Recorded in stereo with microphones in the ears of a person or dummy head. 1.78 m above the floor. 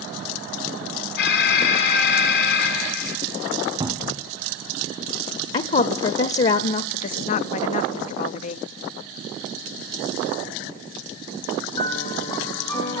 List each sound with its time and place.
1.2 s an alarm: 65° left (ahead or behind), 1.7 m
3.8 s a cupboard door: 25° right (ahead or behind), 0.7 m
5.5 s a woman speaking: 35° left (ahead or behind), 0.6 m
6.9 s a woman speaking: 50° left (ahead or behind), 0.7 m
11.7 s a piano: 30° left (ahead or behind), 6 m